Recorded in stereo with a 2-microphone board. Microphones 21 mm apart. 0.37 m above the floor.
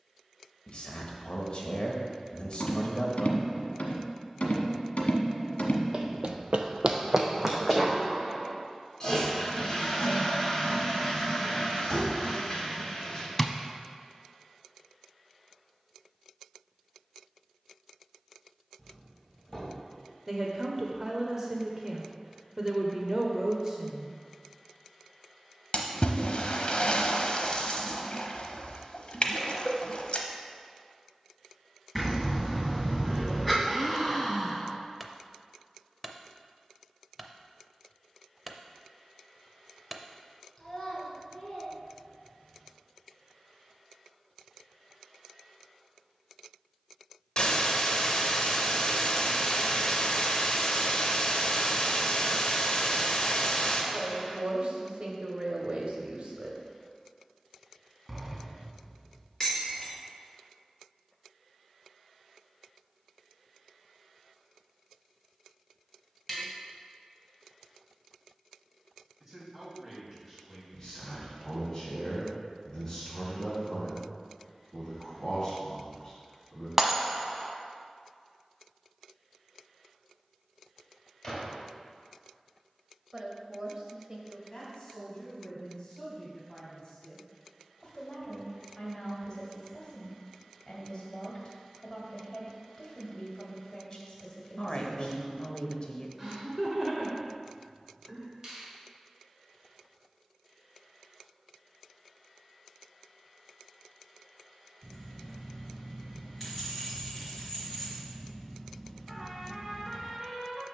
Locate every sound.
0.7 s a man speaking: 50° left (ahead or behind), 1.1 m
2.6 s a rattle: 75° left (ahead or behind), 1.2 m
5.9 s running footsteps: 35° right (ahead or behind), 1.0 m; by 8.0 s 10° right (ahead or behind), 2 m
9.0 s a toilet flushing: 30° left (ahead or behind), 2.5 m
13.4 s tapping: 15° left (ahead or behind), 0.5 m
18.8 s a doorbell: 20° left (ahead or behind), 3 m
20.3 s a woman speaking: 15° right (ahead or behind), 0.8 m
25.7 s a splash: 50° left (ahead or behind), 0.8 m
31.9 s breathing: 5° left (ahead or behind), 2.5 m
33.6 s a gasp: 15° right (ahead or behind), 1.1 m
35.0 s a clunk: centre (ahead or behind), 0.5 m
40.6 s a child speaking: 20° left (ahead or behind), 3 m
47.4 s a hiss: 45° left (ahead or behind), 0.9 m
53.9 s a woman speaking: 45° right (ahead or behind), 1.6 m
58.1 s a sliding door: 10° right (ahead or behind), 0.7 m
59.4 s dishes clattering: 15° left (ahead or behind), 3 m
66.3 s tapping: 10° left (ahead or behind), 2 m
69.2 s a man speaking: 5° right (ahead or behind), 2.5 m
70.7 s a man speaking: 15° left (ahead or behind), 2.5 m
76.8 s breaking glass: 20° right (ahead or behind), 1.3 m
81.2 s a gunshot: 20° left (ahead or behind), 2 m
83.1 s a woman speaking: 25° right (ahead or behind), 1.5 m
84.5 s a woman speaking: 40° left (ahead or behind), 1.9 m
87.8 s a woman speaking: 40° left (ahead or behind), 2 m
94.6 s a woman speaking: 45° left (ahead or behind), 1.1 m
96.2 s laughter: 10° right (ahead or behind), 1.1 m
98.4 s a finger snap: 20° right (ahead or behind), 2.0 m
104.8 s keys jangling: centre (ahead or behind), 2.5 m
109.1 s a trumpet: 5° left (ahead or behind), 0.9 m